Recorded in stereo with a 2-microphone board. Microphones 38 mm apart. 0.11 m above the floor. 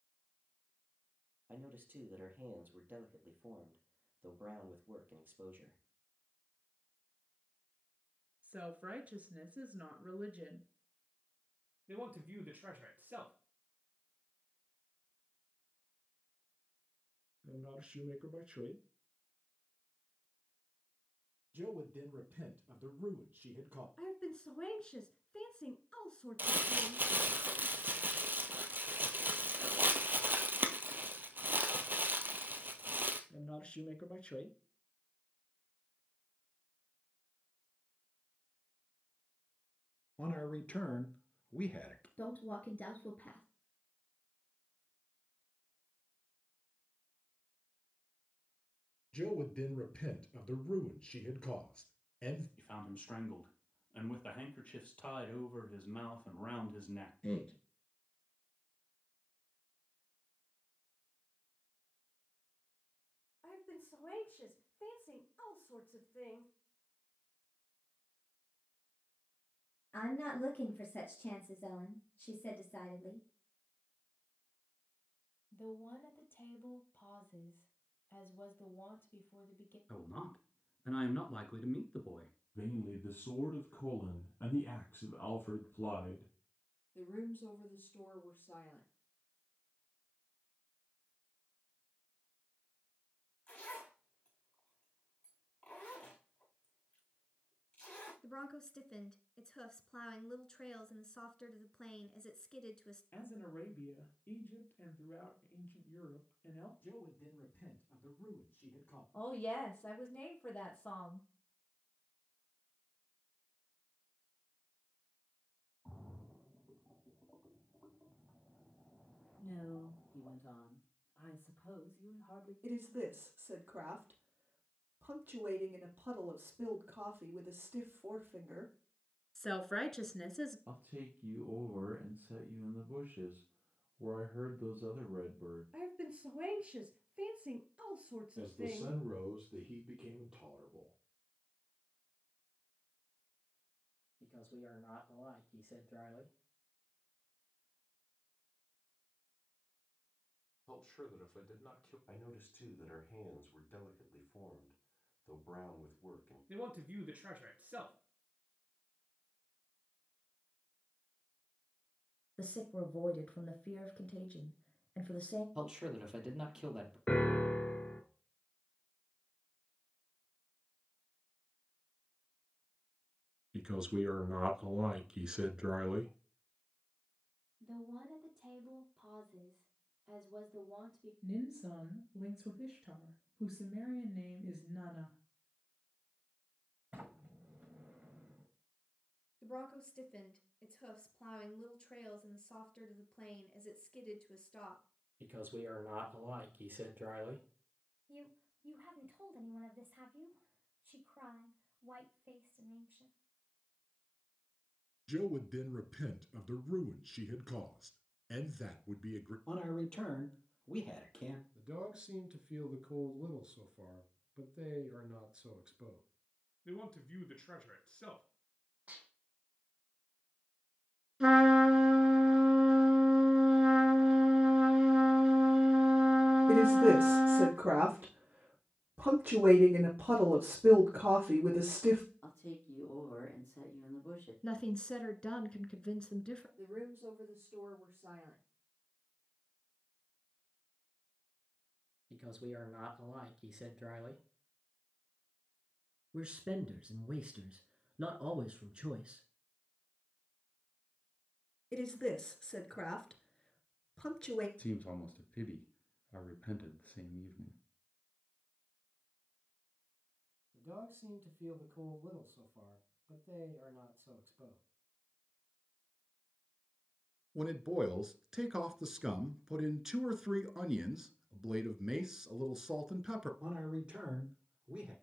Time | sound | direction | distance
1.5 | a man speaking | 55° right (ahead or behind) | 3 m
8.4 | a woman speaking | 40° right (ahead or behind) | 1.7 m
11.9 | a man speaking | 50° right (ahead or behind) | 2 m
17.4 | a man speaking | 25° right (ahead or behind) | 1.2 m
21.5 | a man speaking | 50° right (ahead or behind) | 3 m
24.0 | a woman speaking | 25° left (ahead or behind) | 1.2 m
26.4 | crumpling | 60° right (ahead or behind) | 1.1 m
33.3 | a man speaking | 30° left (ahead or behind) | 1.2 m
40.2 | a man speaking | 35° left (ahead or behind) | 1.5 m
42.2 | a woman speaking | 45° left (ahead or behind) | 1.5 m
49.1 | a man speaking | 25° left (ahead or behind) | 2 m
52.6 | a man speaking | 40° left (ahead or behind) | 3.5 m
57.2 | a man speaking | 25° left (ahead or behind) | 1.4 m
63.4 | a woman speaking | 50° left (ahead or behind) | 5.5 m
69.9 | a woman speaking | 55° left (ahead or behind) | 3 m
75.5 | a woman speaking | 65° left (ahead or behind) | 3 m
79.9 | a man speaking | 25° left (ahead or behind) | 1.5 m
82.5 | a man speaking | 70° left (ahead or behind) | 3 m
87.0 | a woman speaking | 55° left (ahead or behind) | 3 m
93.5 | a zipper | 30° left (ahead or behind) | 5 m
98.2 | a woman speaking | 20° left (ahead or behind) | 1.1 m
103.1 | a woman speaking | 55° left (ahead or behind) | 2.5 m
106.8 | a man speaking | 55° left (ahead or behind) | 5.5 m
109.1 | a woman speaking | 40° left (ahead or behind) | 3.5 m
115.8 | a splash | centre (ahead or behind) | 2.5 m
119.4 | a man speaking | 55° left (ahead or behind) | 4 m
122.6 | a woman speaking | 60° right (ahead or behind) | 3.5 m
129.3 | a woman speaking | 10° left (ahead or behind) | 1.1 m
130.7 | a man speaking | 45° right (ahead or behind) | 2 m
135.7 | a woman speaking | 30° right (ahead or behind) | 1.8 m
138.4 | a man speaking | 20° right (ahead or behind) | 3 m
144.2 | a man speaking | 45° left (ahead or behind) | 4.5 m
150.7 | a man speaking | 30° left (ahead or behind) | 4 m
152.1 | a man speaking | 60° left (ahead or behind) | 5.5 m
156.5 | a man speaking | 35° right (ahead or behind) | 1.9 m
162.4 | a woman speaking | 35° left (ahead or behind) | 1.7 m
165.6 | a man speaking | 20° right (ahead or behind) | 3 m
167.1 | a piano | 35° left (ahead or behind) | 1.2 m
173.5 | a man speaking | 20° right (ahead or behind) | 1.1 m
177.6 | a woman speaking | 25° right (ahead or behind) | 3.5 m
181.2 | a woman speaking | 10° right (ahead or behind) | 2.5 m
186.9 | a sliding door | 30° right (ahead or behind) | 6 m
189.4 | a woman speaking | 25° left (ahead or behind) | 2.5 m
195.2 | a man speaking | 60° right (ahead or behind) | 2.5 m
198.1 | a woman speaking | 65° right (ahead or behind) | 6 m
205.1 | a man speaking | centre (ahead or behind) | 1.2 m
209.5 | a man speaking | 25° left (ahead or behind) | 3 m
211.6 | a man speaking | 25° right (ahead or behind) | 1.9 m
216.7 | a man speaking | 25° left (ahead or behind) | 1.5 m
218.9 | dishes clattering | 45° right (ahead or behind) | 3.5 m
221.2 | a trumpet | 20° right (ahead or behind) | 1.7 m
226.5 | a woman speaking | 55° right (ahead or behind) | 4 m
232.2 | a man speaking | 55° left (ahead or behind) | 4 m
234.4 | a woman speaking | 25° left (ahead or behind) | 1.2 m
236.6 | a woman speaking | 60° right (ahead or behind) | 4 m
242.1 | a man speaking | 10° right (ahead or behind) | 1.4 m
246.1 | a man speaking | 25° right (ahead or behind) | 1.3 m
251.7 | a woman speaking | 20° left (ahead or behind) | 1.9 m
254.6 | a man speaking | 40° left (ahead or behind) | 1.4 m
260.5 | a man speaking | 65° right (ahead or behind) | 3.5 m
267.4 | a man speaking | 15° right (ahead or behind) | 1.2 m
273.4 | a man speaking | 30° right (ahead or behind) | 6 m